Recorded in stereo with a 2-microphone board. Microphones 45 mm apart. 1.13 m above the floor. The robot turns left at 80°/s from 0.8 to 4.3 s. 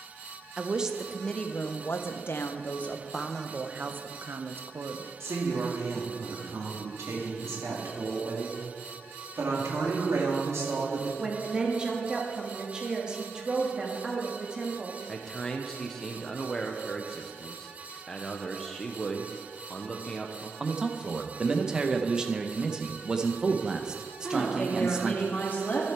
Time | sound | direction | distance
0.6 | a woman speaking | 160° right | 0.7 m
5.2 | a woman speaking | 80° right | 2 m
11.2 | a woman speaking | 15° right (ahead or behind) | 1.5 m
15.1 | a man speaking | 10° left (ahead or behind) | 0.7 m
20.6 | a man speaking | 15° right (ahead or behind) | 0.8 m
24.2 | a woman speaking | 40° left (ahead or behind) | 2.0 m